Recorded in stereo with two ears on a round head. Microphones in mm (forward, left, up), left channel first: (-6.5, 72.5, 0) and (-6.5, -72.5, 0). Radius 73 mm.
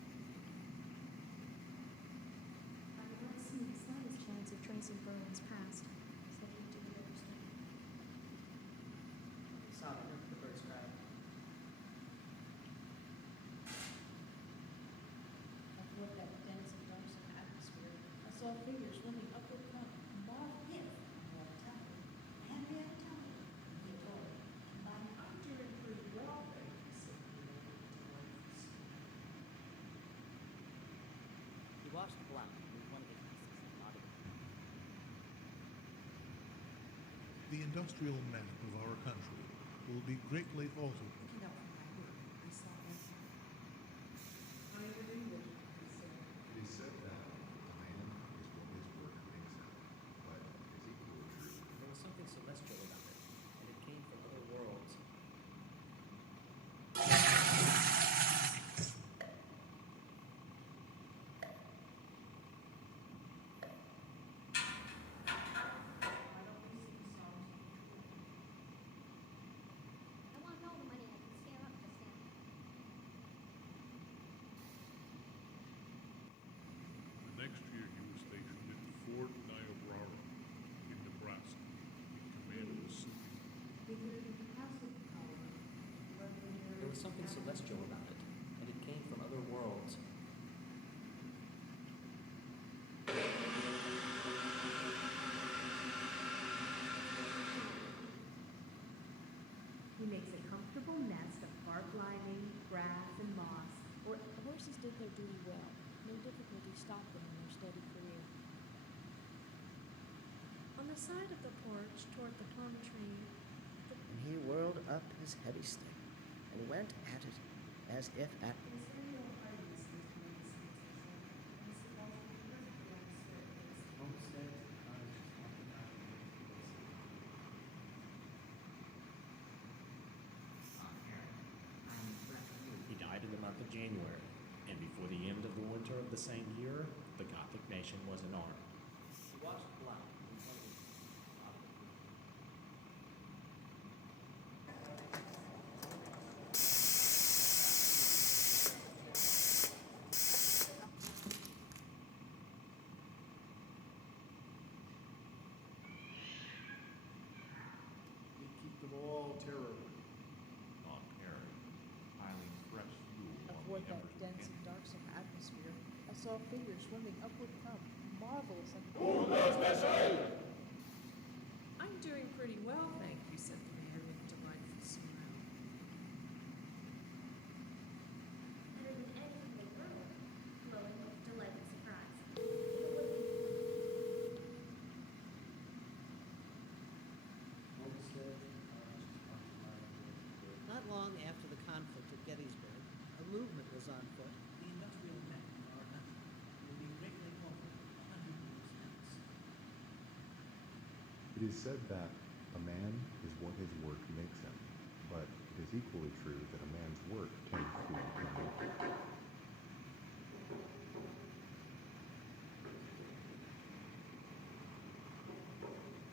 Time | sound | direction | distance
3.0 | a woman speaking | 25° right (ahead or behind) | 3.5 m
9.5 | a man speaking | 20° left (ahead or behind) | 2.5 m
13.7 | dishes clattering | 15° right (ahead or behind) | 3.5 m
15.8 | a woman speaking | 50° left (ahead or behind) | 2.5 m
20.7 | a woman speaking | 50° left (ahead or behind) | 4.5 m
25.2 | a woman speaking | 70° right (ahead or behind) | 3.5 m
31.8 | a man speaking | 45° left (ahead or behind) | 0.7 m
34.2 | tapping | 75° right (ahead or behind) | 5 m
37.5 | a man speaking | 50° left (ahead or behind) | 0.8 m
41.2 | a woman speaking | 60° left (ahead or behind) | 1.7 m
44.7 | a woman speaking | 45° left (ahead or behind) | 2.5 m
46.5 | a man speaking | 70° left (ahead or behind) | 4 m
51.8 | a man speaking | 50° right (ahead or behind) | 1.3 m
57.0 | a toilet flushing | 60° right (ahead or behind) | 0.9 m
59.2 | a pop | 65° right (ahead or behind) | 1.6 m
64.5 | scissors | 80° left | 4.5 m
66.3 | a woman speaking | 75° right (ahead or behind) | 4 m
70.3 | a woman speaking | 5° right (ahead or behind) | 1.2 m
77.2 | a man speaking | 75° left (ahead or behind) | 0.9 m
82.5 | a woman speaking | centre (ahead or behind) | 3 m
86.8 | a man speaking | 35° left (ahead or behind) | 1.6 m
93.1 | a blender | 5° right (ahead or behind) | 2 m
100.0 | a woman speaking | 65° right (ahead or behind) | 0.9 m
104.4 | a woman speaking | 40° left (ahead or behind) | 0.5 m
110.8 | a woman speaking | 60° right (ahead or behind) | 0.9 m
114.1 | a man speaking | 65° right (ahead or behind) | 0.6 m
118.6 | a woman speaking | 50° right (ahead or behind) | 7 m
124.0 | a man speaking | 10° left (ahead or behind) | 4 m
130.7 | a man speaking | 65° left (ahead or behind) | 3 m
132.9 | a man speaking | 50° right (ahead or behind) | 1.2 m
139.3 | a man speaking | 45° right (ahead or behind) | 2 m
144.7 | a hiss | 20° left (ahead or behind) | 0.5 m
151.0 | crumpling | 20° right (ahead or behind) | 1.2 m
155.8 | a cat meowing | 65° right (ahead or behind) | 5 m
158.4 | a man speaking | 15° left (ahead or behind) | 1.5 m
160.8 | a man speaking | 45° left (ahead or behind) | 1.3 m
163.5 | a woman speaking | 20° right (ahead or behind) | 0.9 m
168.9 | a shout | 45° left (ahead or behind) | 1.5 m
171.8 | a woman speaking | 65° left (ahead or behind) | 1.3 m
178.8 | a woman speaking | 70° right (ahead or behind) | 2 m
182.4 | a phone ringing | 35° left (ahead or behind) | 0.9 m
187.8 | a man speaking | 40° left (ahead or behind) | 4 m
190.7 | a man speaking | 45° right (ahead or behind) | 0.6 m
194.6 | a man speaking | 55° left (ahead or behind) | 3 m
201.4 | a man speaking | 20° right (ahead or behind) | 0.6 m
207.5 | knocking | 35° right (ahead or behind) | 9 m
210.3 | knocking | 80° right | 4 m